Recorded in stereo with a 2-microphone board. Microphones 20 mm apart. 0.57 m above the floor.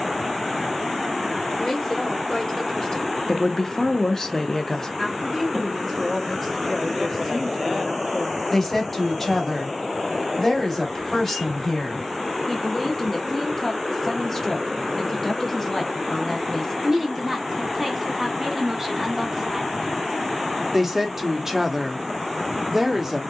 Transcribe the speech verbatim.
Makes it all quite interesting. It would be far worse, Lady Augusta. After the ingredients were all mixed together, there seemed to be no. They said to each other, "There is a person here." He believed in the clean-cut seven stroke and conducted his life upon that basis. The meeting did not take place without great emotion on both sides. They said to each other, "There is a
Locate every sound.
1.6 s a woman speaking: 45° left (ahead or behind), 1.6 m
3.3 s a woman speaking: 25° left (ahead or behind), 0.6 m
5.0 s a woman speaking: 10° left (ahead or behind), 0.7 m
8.5 s a woman speaking: 15° left (ahead or behind), 1.1 m
12.5 s a woman speaking: 15° left (ahead or behind), 0.9 m
16.8 s a woman speaking: 20° right (ahead or behind), 1.1 m
20.7 s a woman speaking: 20° right (ahead or behind), 0.8 m